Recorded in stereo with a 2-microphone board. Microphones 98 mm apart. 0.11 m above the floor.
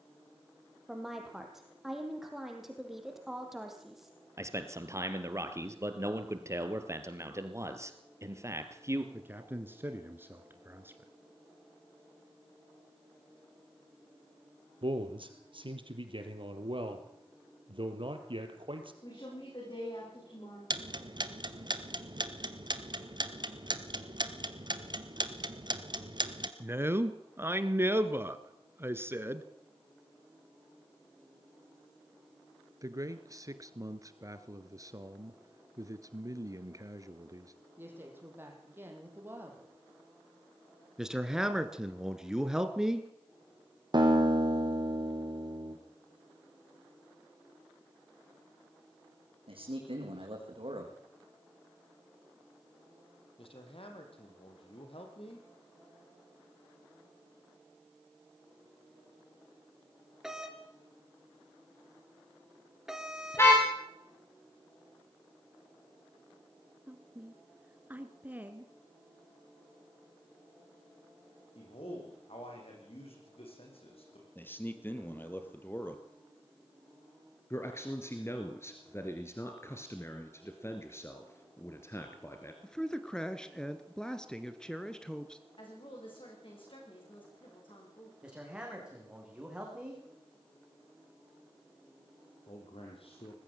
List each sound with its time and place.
0.9 s a woman speaking: 5° right (ahead or behind), 4 m
4.4 s a man speaking: 30° right (ahead or behind), 2 m
9.1 s a man speaking: 20° right (ahead or behind), 1.3 m
14.8 s a man speaking: 60° right (ahead or behind), 2.5 m
19.0 s a woman speaking: 55° left (ahead or behind), 9.5 m
20.7 s ticking: 50° right (ahead or behind), 1.1 m
26.6 s a man speaking: 25° right (ahead or behind), 1.2 m
32.8 s a man speaking: 35° right (ahead or behind), 1.4 m
37.8 s a woman speaking: 20° right (ahead or behind), 4.5 m
41.0 s a man speaking: 5° right (ahead or behind), 1.1 m
43.9 s a guitar: 50° right (ahead or behind), 3 m
49.5 s a man speaking: 65° right (ahead or behind), 5.5 m
53.4 s a man speaking: 70° left (ahead or behind), 3.5 m
60.2 s a doorbell: 5° right (ahead or behind), 2.5 m
63.3 s a car horn: 25° left (ahead or behind), 8.5 m
66.9 s a woman speaking: 20° right (ahead or behind), 1.6 m
71.5 s a man speaking: 75° left (ahead or behind), 7 m
74.3 s a man speaking: 20° left (ahead or behind), 2.5 m
77.5 s a man speaking: 25° left (ahead or behind), 1.9 m
82.6 s a man speaking: 5° left (ahead or behind), 1.2 m
85.6 s a woman speaking: 60° left (ahead or behind), 8 m
88.2 s a man speaking: 10° right (ahead or behind), 8 m
92.5 s a man speaking: 70° left (ahead or behind), 3 m